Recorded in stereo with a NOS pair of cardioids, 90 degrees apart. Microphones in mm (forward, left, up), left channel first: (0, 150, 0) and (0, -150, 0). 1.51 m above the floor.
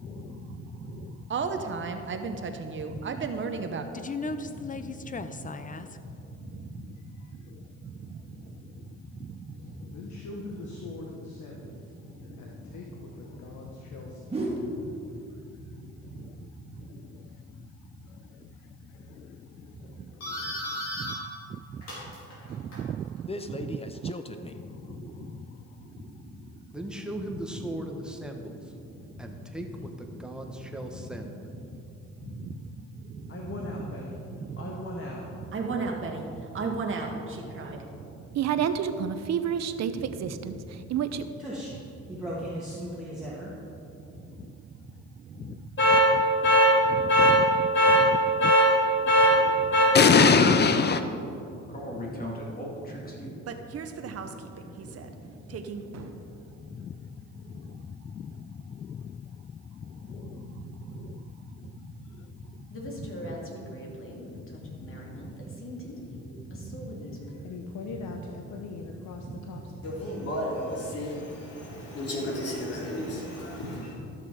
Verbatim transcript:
All the time I've been touching you, I've been learning about... Did you notice the lady's dress, I asked? Then shielded the sword of the seven, and take what the gods shall see. This lady has jilted me. Then show him the sword and the sandals, and take what the gods shall send. I won out, Betty. I won out. I won out, Betty. I won out, she cried. He had entered upon a feverish state of existence in which it... Tush! He broke in as smoothly as ever. Carl recounted all the tricks he... But here's for the housekeeping, he said, taking... The visitor answered gravely with a touch of merriment that seemed to indicate a soul amusement. And he pointed out to Eponine across the tops of the...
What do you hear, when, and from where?
1.3 s a woman speaking: 40° right, 0.9 m
3.9 s a woman speaking: 25° left, 0.7 m
9.9 s a man speaking: 70° left, 1.4 m
14.3 s a whoosh: 20° right, 2 m
20.2 s a doorbell: 60° left, 4 m
23.3 s a man speaking: 20° left, 0.8 m
26.7 s a man speaking: 5° right, 1.3 m
33.3 s a woman speaking: 45° left, 1.6 m
35.5 s a woman speaking: 45° right, 1.9 m
38.4 s a woman speaking: 65° right, 0.7 m
41.4 s a man speaking: 5° right, 2 m
45.8 s an alarm: 40° left, 3.5 m
50.0 s an explosion: 35° left, 0.6 m
51.7 s a man speaking: 30° left, 2.5 m
53.5 s a woman speaking: 50° right, 0.9 m
55.9 s a gunshot: 65° right, 1.1 m
62.7 s a woman speaking: 45° left, 3 m
67.4 s a woman speaking: 70° left, 0.9 m
69.8 s a man speaking: 50° left, 3.5 m